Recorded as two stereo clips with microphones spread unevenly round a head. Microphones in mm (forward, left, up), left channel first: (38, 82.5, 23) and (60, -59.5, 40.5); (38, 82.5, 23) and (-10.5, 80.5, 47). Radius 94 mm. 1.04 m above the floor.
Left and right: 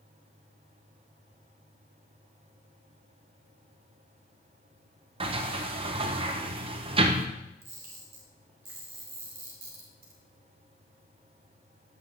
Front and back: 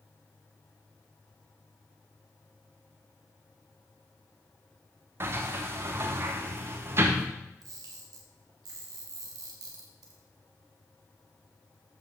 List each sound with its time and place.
5.2 s a sliding door: 125° right, 1.0 m
7.6 s a camera shutter: 160° right, 1.4 m